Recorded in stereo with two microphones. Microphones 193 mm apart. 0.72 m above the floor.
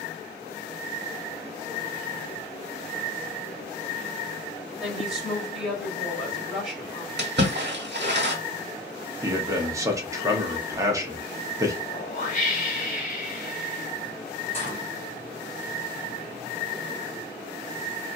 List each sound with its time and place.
4.8 s a woman speaking: 5° right (ahead or behind), 1.6 m
7.2 s a splash: 65° right (ahead or behind), 1.0 m
9.2 s a man speaking: 15° right (ahead or behind), 0.8 m
11.8 s a whoosh: 45° left (ahead or behind), 0.9 m
14.5 s a gunshot: 10° left (ahead or behind), 1.2 m